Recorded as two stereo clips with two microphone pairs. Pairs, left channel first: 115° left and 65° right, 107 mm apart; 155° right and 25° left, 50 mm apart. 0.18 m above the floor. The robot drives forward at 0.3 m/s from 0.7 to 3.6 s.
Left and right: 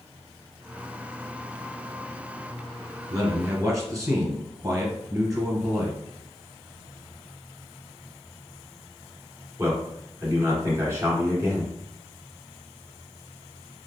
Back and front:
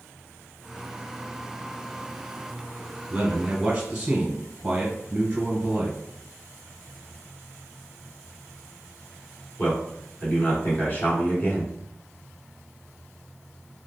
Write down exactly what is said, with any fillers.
Lennon had watched the scene, quiet, neutral, and polite. Well, I do not think I shall be again.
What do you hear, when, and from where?
3.1 s a man speaking: 30° right, 1.2 m; by 6.0 s 35° right, 1.1 m
9.6 s a man speaking: 115° right, 1.5 m